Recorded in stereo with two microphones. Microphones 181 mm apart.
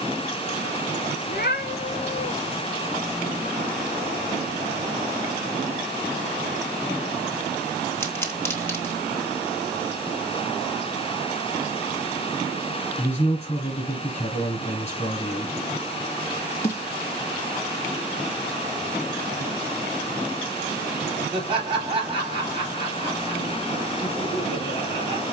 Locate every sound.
1.3 s a cat meowing: 60° left (ahead or behind), 0.5 m
8.0 s a pop: 15° left (ahead or behind), 1.4 m
13.0 s a man speaking: 35° left (ahead or behind), 1.3 m
16.6 s a snare drum: 30° left (ahead or behind), 1.9 m
21.3 s laughter: 30° right (ahead or behind), 2.5 m